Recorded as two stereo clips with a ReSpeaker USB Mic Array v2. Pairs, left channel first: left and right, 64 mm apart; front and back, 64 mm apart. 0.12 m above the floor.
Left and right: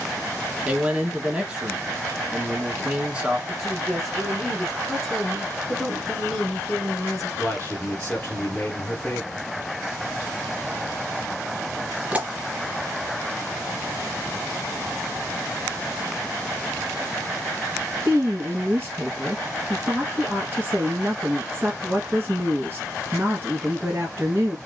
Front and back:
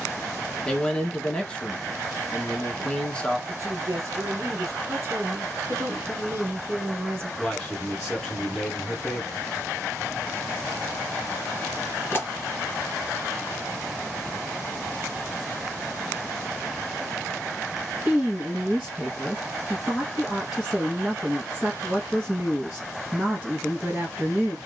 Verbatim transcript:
They went into the next room, and when the queen saw... It is just your lead, that's all, but don't tell me how feeling was. Why should an exception be made in her favor? Being a newspaper, he thought he ought to say nothing except what was news, not even good afternoon.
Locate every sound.
0.7 s a man speaking: 45° right, 1.1 m
3.5 s a woman speaking: straight behind, 2.5 m
4.9 s a woman speaking: straight behind, 1.4 m
7.4 s a man speaking: 65° left, 1.3 m
12.1 s a pop: 35° right, 2 m
18.1 s a woman speaking: 115° right, 1.3 m